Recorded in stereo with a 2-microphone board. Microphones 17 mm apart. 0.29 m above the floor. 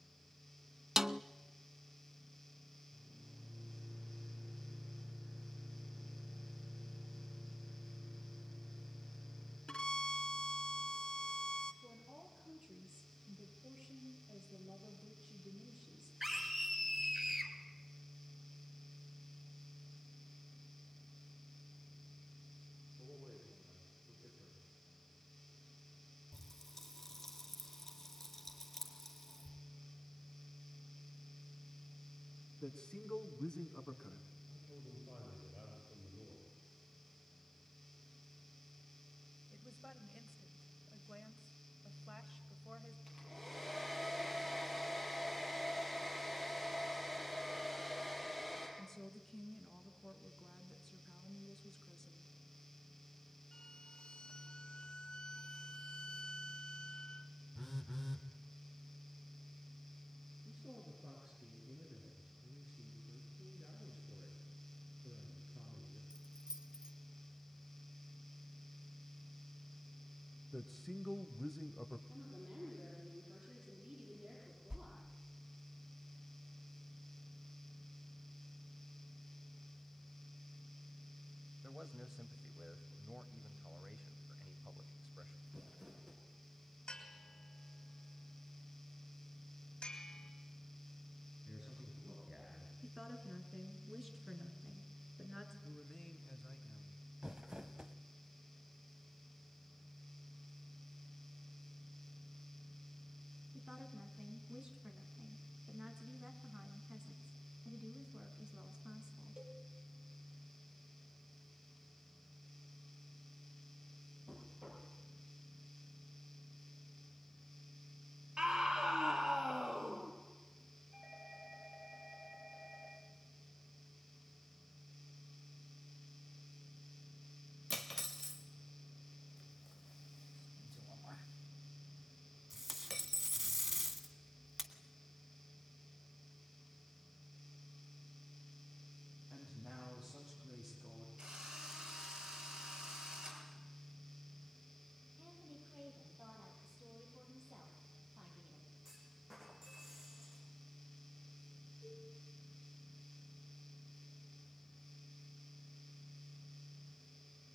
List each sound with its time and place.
1.0 s a snare drum: 25° right (ahead or behind), 0.5 m
2.9 s a microwave: 70° right (ahead or behind), 8.5 m
9.7 s a violin: 70° left (ahead or behind), 1.3 m
11.8 s a woman speaking: 50° right (ahead or behind), 6 m
16.2 s a scream: 15° right (ahead or behind), 4.5 m
23.0 s a man speaking: 15° right (ahead or behind), 10 m
26.3 s a pop: 20° left (ahead or behind), 4.5 m
32.6 s a man speaking: 60° left (ahead or behind), 2.5 m
34.5 s a man speaking: 65° right (ahead or behind), 7 m
39.5 s a woman speaking: centre (ahead or behind), 1.6 m
43.1 s a hair dryer: 10° right (ahead or behind), 8 m
48.8 s a woman speaking: 30° left (ahead or behind), 2.5 m
53.5 s a violin: 80° left, 0.7 m
57.5 s a phone buzzing: 5° left (ahead or behind), 1.8 m
60.5 s a man speaking: 70° right (ahead or behind), 5 m
66.1 s keys jangling: 60° right (ahead or behind), 1.1 m
70.5 s a man speaking: 10° left (ahead or behind), 1.0 m
72.1 s a woman speaking: 70° right (ahead or behind), 7.5 m
74.7 s a whoosh: 35° right (ahead or behind), 1.1 m
81.6 s a man speaking: 35° right (ahead or behind), 1.6 m
85.5 s crumpling: 35° right (ahead or behind), 3.5 m
86.9 s a bell: 75° left (ahead or behind), 3.5 m
91.5 s a man speaking: 55° right (ahead or behind), 5 m
92.8 s a woman speaking: 15° right (ahead or behind), 4 m
95.6 s a man speaking: 40° left (ahead or behind), 2.5 m
97.2 s crumpling: 50° right (ahead or behind), 0.8 m
103.5 s a woman speaking: 60° right (ahead or behind), 3.5 m
109.4 s a cowbell: 65° right (ahead or behind), 5 m
114.3 s knocking: 80° right, 6.5 m
118.4 s a scream: 80° right, 5 m
120.9 s a doorbell: 20° right (ahead or behind), 8 m
127.7 s cutlery clinking: 10° left (ahead or behind), 0.7 m
132.5 s tape being pulled: 20° right (ahead or behind), 1.8 m
139.3 s a woman speaking: 25° right (ahead or behind), 10 m
141.2 s a drill: 80° right, 6.5 m
145.2 s a woman speaking: 45° right (ahead or behind), 8.5 m
148.8 s a clunk: 20° right (ahead or behind), 7 m
151.8 s a cowbell: 60° right (ahead or behind), 6 m